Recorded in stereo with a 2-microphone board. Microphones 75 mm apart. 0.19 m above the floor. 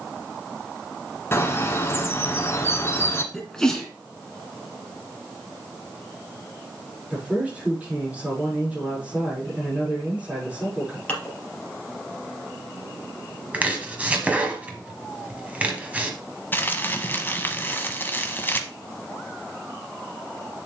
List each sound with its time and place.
1.3 s a bird: 30° left (ahead or behind), 1.5 m
3.3 s a sneeze: 5° left (ahead or behind), 1.7 m
7.1 s a man speaking: 20° right (ahead or behind), 6.5 m
11.1 s dishes clattering: 15° left (ahead or behind), 3 m
13.5 s chopping: 20° right (ahead or behind), 1.4 m
16.5 s crumpling: 25° left (ahead or behind), 1.0 m